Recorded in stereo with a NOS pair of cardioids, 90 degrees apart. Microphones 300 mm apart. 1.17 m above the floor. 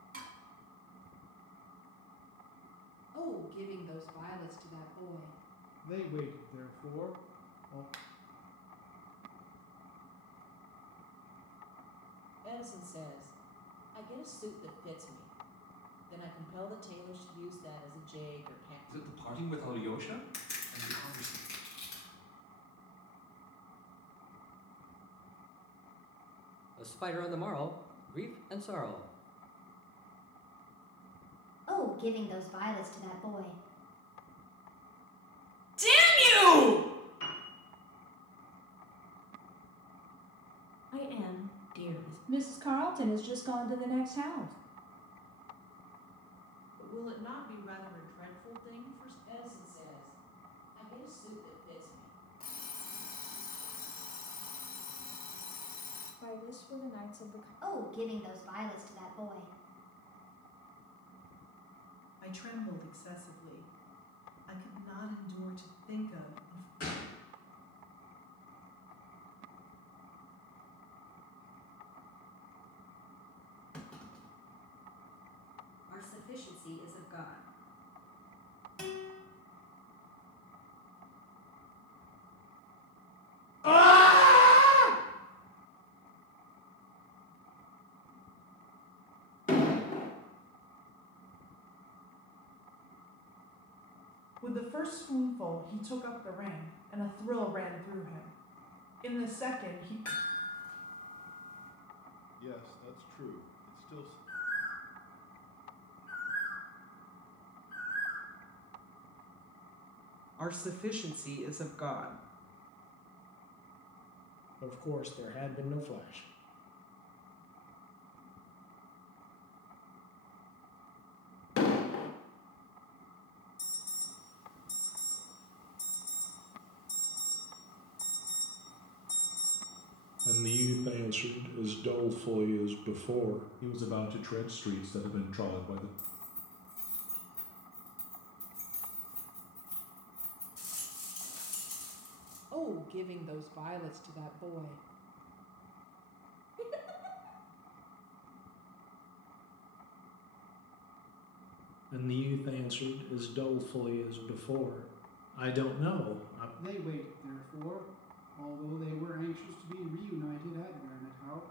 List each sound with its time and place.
0.1 s dishes clattering: 30° right, 0.9 m
3.1 s a woman speaking: 60° left, 1.5 m
5.8 s a man speaking: 65° left, 0.5 m
7.9 s a finger snap: 50° right, 0.6 m
12.4 s a woman speaking: 20° left, 1.1 m
18.9 s a man speaking: 70° left, 1.9 m
20.3 s a crack: 70° left, 1.2 m
26.8 s a man speaking: straight ahead, 0.6 m
31.7 s a woman speaking: 20° left, 1.3 m
35.8 s a shout: straight ahead, 1.3 m
37.2 s a piano: 65° left, 1.7 m
40.9 s a woman speaking: 55° left, 0.8 m
42.3 s a woman speaking: 15° right, 0.9 m
46.8 s a woman speaking: 65° left, 1.8 m
49.2 s a woman speaking: 70° left, 2 m
52.4 s an alarm clock: 30° left, 0.7 m
56.2 s a woman speaking: 35° left, 0.8 m
57.6 s a woman speaking: 5° right, 1.4 m
62.2 s a woman speaking: 65° left, 1.4 m
66.8 s a gunshot: 55° left, 1.7 m
73.7 s a clunk: 5° left, 0.8 m
75.9 s a woman speaking: 40° left, 1.2 m
78.8 s a guitar: straight ahead, 1.1 m
83.6 s a scream: 45° left, 1.6 m
89.5 s an explosion: 25° left, 1.1 m
94.4 s a woman speaking: 5° left, 1.0 m
100.0 s a chime: 55° left, 1.5 m
102.4 s a man speaking: 40° left, 0.7 m
104.3 s a bird: 65° left, 2 m
110.4 s a woman speaking: 5° right, 0.7 m
114.6 s a man speaking: 25° left, 0.6 m
121.6 s an explosion: 45° left, 0.6 m
123.6 s an alarm: 65° left, 2 m
130.2 s a man speaking: 25° right, 0.6 m
133.6 s a man speaking: 50° left, 0.5 m
136.0 s keys jangling: 60° left, 1.8 m
140.6 s a rattle: 60° left, 1.9 m
142.5 s a woman speaking: 25° right, 0.6 m
146.6 s a giggle: 10° right, 1.2 m
151.9 s a man speaking: 50° left, 0.8 m
156.6 s a man speaking: 15° right, 1.1 m